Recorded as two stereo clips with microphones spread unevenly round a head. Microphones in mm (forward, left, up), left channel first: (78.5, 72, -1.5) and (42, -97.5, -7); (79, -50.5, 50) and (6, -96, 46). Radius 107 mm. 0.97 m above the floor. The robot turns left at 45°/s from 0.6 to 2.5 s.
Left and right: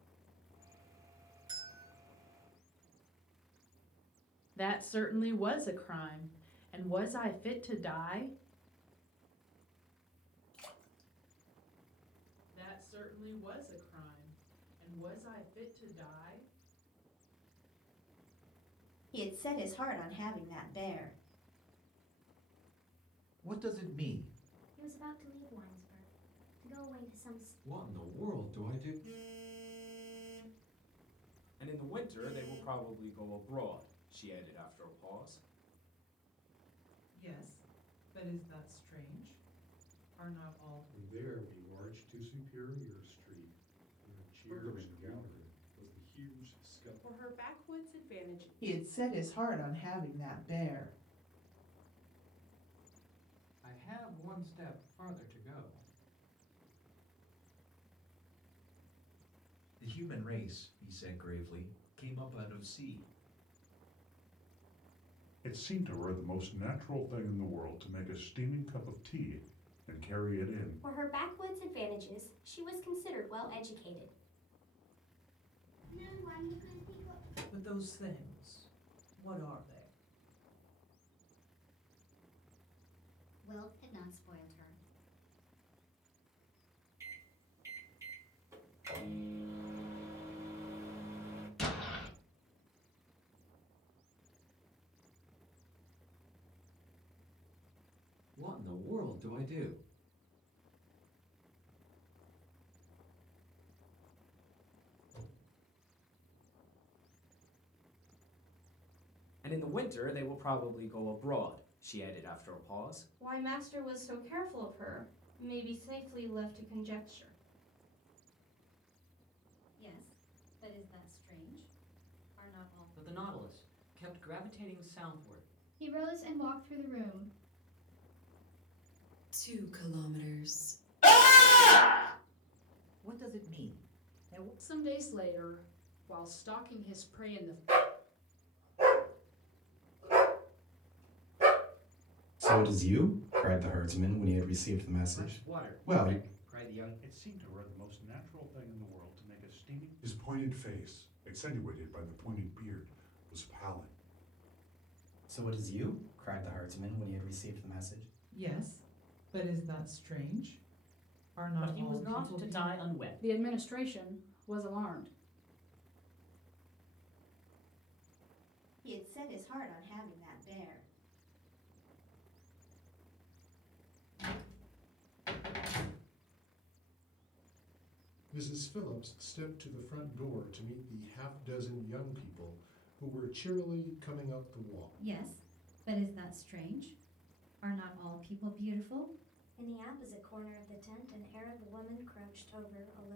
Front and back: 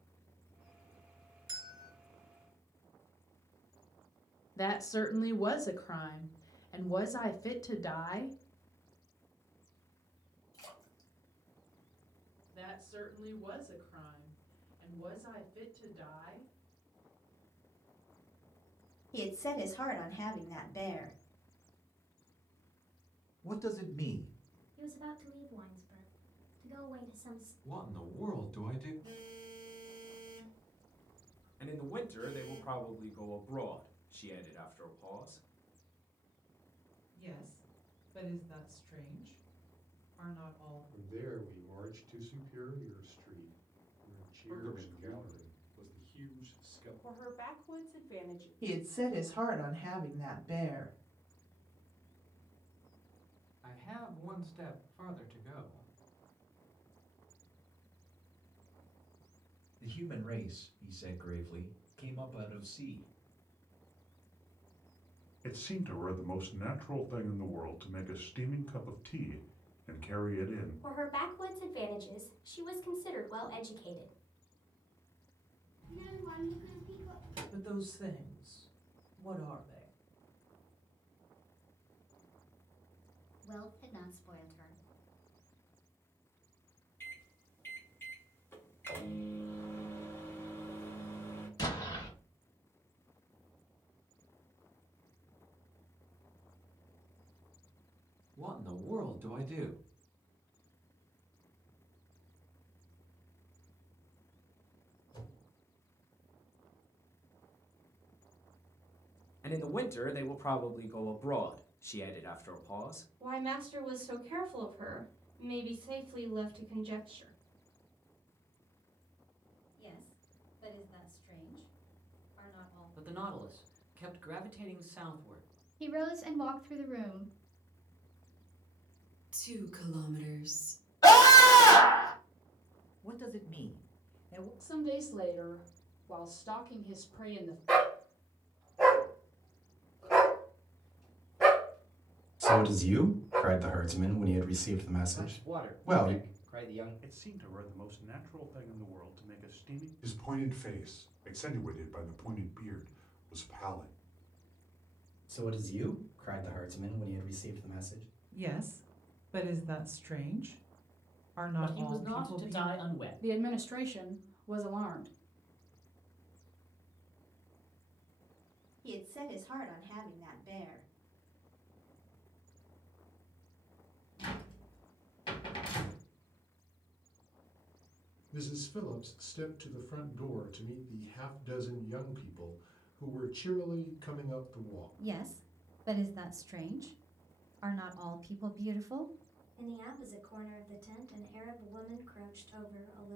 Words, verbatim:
That certainly was a crime. And was I fit to die? That certainly was a crime. And was I fit to die? He had set his heart on having that bear. What does it mean? He was about to leave Winesburg, to go away to some... What in the world do I do? And in the winter, they will probably go abroad, she added after a pause. Yes, but is that strange? Are not all... And there we marched to Superior Street, where cheers and gallery was the huge skeleton. For her backwoods advantage, he had set his heart on having that bear. I have one step farther to go. The human race, he said gravely, came up out of sea. It seemed to her the most natural thing in the world to make a steaming cup of tea and carry it in. For her backwoods advantages, she was considered well educated. But those things, what are they? Wealth had not spoiled her. What in the world do I do? And in the winter, they will probably go abroad, she added after a pause. Why Master was so careful of her may be safely left to conjecture. Yes, but is that strange? Are not all... But the Nautilus kept gravitating southward. He rose and walked through the room. Two kilometers. Ah! What does it mean? And some days later, while stalking his prey in the... So it is you? Cried the herdsman when he had received the message. Water. Well, you... cried the young... It seemed to her the most natural thing in the world to make a steaming... His pointed face, accentuated by the pointed beard, was pallid. So it is you? Cried the herdsman when he had received the message. Yes. But is that strange? Are not but he all was not to die unwed. The administration was alarmed. He had set his heart on having that bear. Missus Phillips stepped to the front door to meet the half-dozen young people who were cheerily coming up the walk. Yes, but is that strange? Are not all people beautiful? In the opposite corner of the tent, an Arab woman crouched over a little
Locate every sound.
1.5 s a bell: 170° right, 1.0 m; by 1.9 s 170° left, 1.0 m
4.6 s a woman speaking: straight ahead, 0.5 m
10.5 s a splash: 5° right, 0.8 m
12.5 s a woman speaking: 165° right, 1.0 m
19.1 s a woman speaking: 35° left, 0.7 m
23.4 s a man speaking: 20° right, 0.8 m
24.8 s a woman speaking: 175° left, 0.8 m
27.6 s a man speaking: 50° right, 1.3 m
29.0 s a phone buzzing: 140° right, 0.9 m
31.6 s a man speaking: 55° left, 0.6 m
37.1 s a woman speaking: 115° left, 1.0 m
40.9 s a man speaking: 135° right, 0.9 m
44.5 s a man speaking: 155° right, 1.2 m
47.0 s a woman speaking: 75° left, 0.6 m
48.6 s a woman speaking: 150° left, 0.7 m
53.6 s a man speaking: 110° left, 0.8 m
59.8 s a man speaking: 100° left, 0.9 m
65.4 s a man speaking: 80° left, 0.7 m
70.8 s a woman speaking: 10° left, 1.5 m
75.8 s a child speaking: 175° right, 1.1 m
77.5 s a woman speaking: 120° left, 1.0 m
83.4 s a woman speaking: 90° left, 0.6 m
87.0 s a microwave: 30° right, 1.0 m
91.6 s an explosion: 10° right, 1.2 m
98.4 s a man speaking: 80° right, 1.0 m
105.1 s a whoosh: 10° left, 1.3 m
109.4 s a man speaking: 20° left, 0.5 m
113.2 s a woman speaking: 175° right, 1.1 m
119.7 s a woman speaking: 15° left, 1.3 m
123.0 s a man speaking: 170° right, 0.7 m
125.8 s a woman speaking: 70° right, 0.7 m
129.3 s a woman speaking: 140° left, 1.1 m
131.0 s a scream: 55° left, 1.1 m
133.0 s a man speaking: 30° right, 0.6 m
134.6 s a woman speaking: 90° left, 0.7 m
137.7 s a dog barking: 55° right, 1.3 m
142.4 s a man speaking: 55° right, 1.4 m
145.1 s a man speaking: 125° right, 0.5 m
147.0 s a man speaking: 110° right, 0.7 m
150.0 s a man speaking: 55° right, 1.2 m
155.3 s a man speaking: 5° left, 1.3 m
158.3 s a woman speaking: 130° right, 0.5 m
161.6 s a man speaking: straight ahead, 0.8 m
163.2 s a woman speaking: 175° left, 0.5 m
168.8 s a woman speaking: 160° right, 0.9 m
174.2 s a cupboard door: 10° left, 1.3 m
178.3 s a man speaking: 15° left, 1.5 m
185.0 s a woman speaking: 115° right, 0.5 m
189.6 s a woman speaking: 165° left, 1.1 m